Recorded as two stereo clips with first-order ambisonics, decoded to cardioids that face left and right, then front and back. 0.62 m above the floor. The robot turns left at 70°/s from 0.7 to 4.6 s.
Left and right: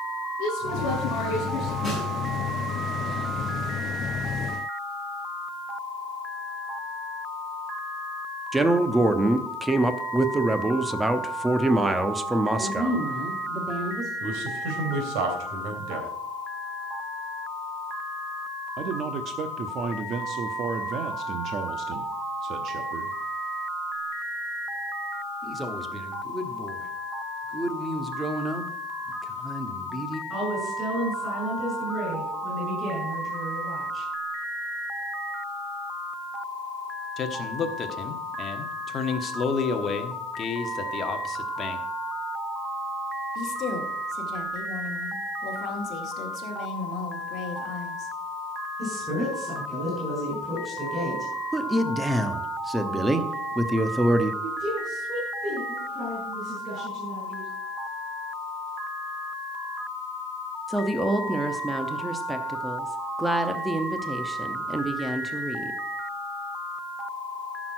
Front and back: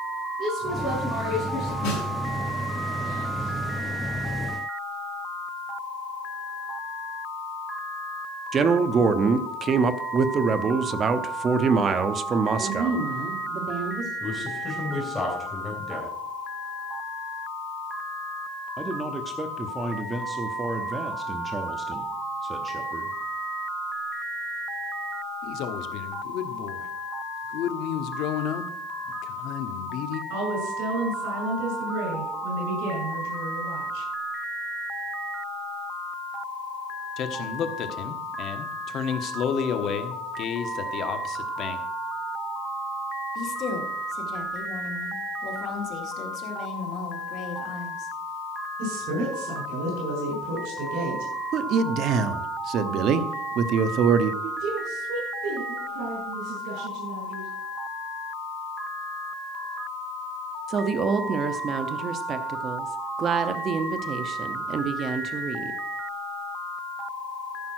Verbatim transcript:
This was what Mario's crucifixion. General Gordon came up with the rebels about forty miles from Moscow. Meanwhile, the band was... It was sufficiently soft to prevent death. I did not expect to find events so far advanced in Charleston, said Shepard. He's always been a good boy. Good when he was growing up, and kind and beady. All was still and silent as the grave when they began their dreary watch. Chechen looked at him and, turning slowly away, gazed at the opposite bank. Be still, said Jappy warningly, while Francie stood surveying them all with grave eyes. His spirit sunk a little as he approached the gate. Put it down, said Billy, with the authority. You dear sweet thing, cried Missus Gushington Andrews. So the old nurse mounted her spectacles, glad of the invitation, and began to read.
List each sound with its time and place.
0.4 s a woman speaking: 115° left, 8.5 m; by 1.7 s 45° left, 8.5 m
1.8 s a snare drum: 25° left, 5 m; by 2.1 s 10° left, 5 m
8.5 s a man speaking: 160° right, 0.6 m
12.6 s a woman speaking: 145° right, 1.6 m
14.2 s a man speaking: 80° right, 3.5 m
18.8 s a man speaking: 110° right, 0.7 m
25.4 s a man speaking: 10° right, 1.1 m
30.3 s a woman speaking: 170° right, 7.5 m
37.2 s a man speaking: 35° left, 1.1 m
43.4 s a woman speaking: 35° left, 1.9 m
48.8 s a woman speaking: 170° right, 7 m
51.5 s a man speaking: 170° right, 0.7 m
54.4 s a woman speaking: 155° right, 6.5 m
60.7 s a woman speaking: 170° right, 0.6 m